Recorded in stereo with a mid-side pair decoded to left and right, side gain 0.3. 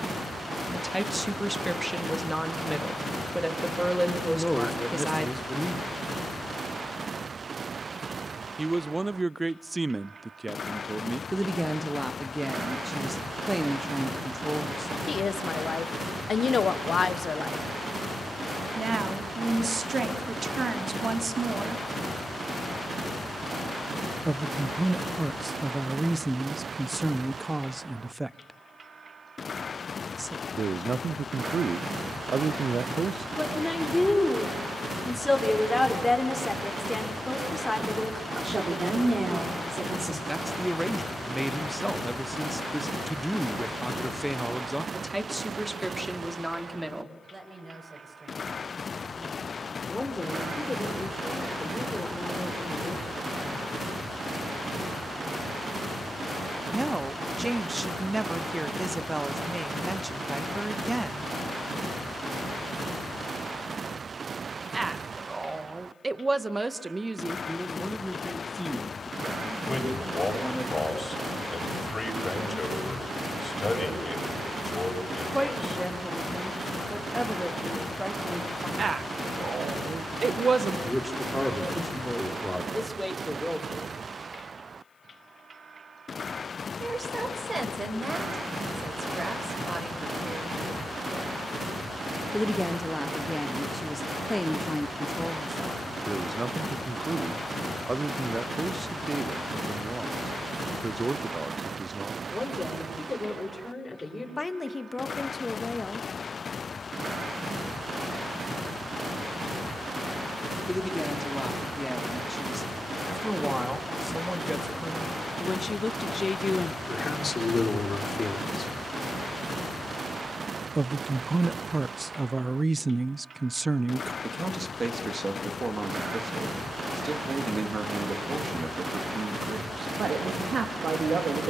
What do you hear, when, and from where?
0.7 s a woman speaking: 10° right, 3 m
4.3 s a man speaking: 10° left, 1.7 m
8.6 s a man speaking: 25° right, 0.5 m
11.3 s a woman speaking: 15° right, 1.4 m
15.1 s a woman speaking: 60° left, 1.4 m
18.8 s a woman speaking: 50° right, 4 m
24.2 s a man speaking: 15° right, 0.9 m
30.6 s a man speaking: 60° right, 0.5 m
33.4 s a woman speaking: 15° left, 5.5 m
38.3 s a woman speaking: 45° right, 5.5 m
40.3 s a man speaking: straight ahead, 1.0 m
44.9 s a woman speaking: 15° right, 4.5 m
47.3 s a woman speaking: 40° right, 7 m
49.9 s a woman speaking: 25° left, 4.5 m
56.7 s a woman speaking: 20° right, 0.5 m
64.7 s a woman speaking: 30° right, 2 m
67.5 s a man speaking: 5° right, 2 m
69.7 s a man speaking: 30° left, 8.5 m
75.3 s a woman speaking: 10° right, 2.5 m
78.8 s a woman speaking: 55° right, 1.4 m
80.8 s a man speaking: 5° left, 4 m
82.7 s a man speaking: 5° left, 6 m
86.8 s a woman speaking: 40° right, 7 m
92.3 s a woman speaking: 15° left, 0.8 m
96.0 s a man speaking: 30° right, 0.7 m
102.3 s a woman speaking: 25° left, 7.5 m
104.4 s a woman speaking: 30° left, 2.5 m
110.7 s a woman speaking: 15° left, 3 m
113.1 s a man speaking: 5° right, 4 m
115.4 s a woman speaking: 40° left, 0.5 m
116.9 s a man speaking: 50° left, 4.5 m
120.8 s a man speaking: 30° right, 0.6 m
124.2 s a man speaking: 40° right, 3.5 m
130.0 s a woman speaking: 60° right, 3 m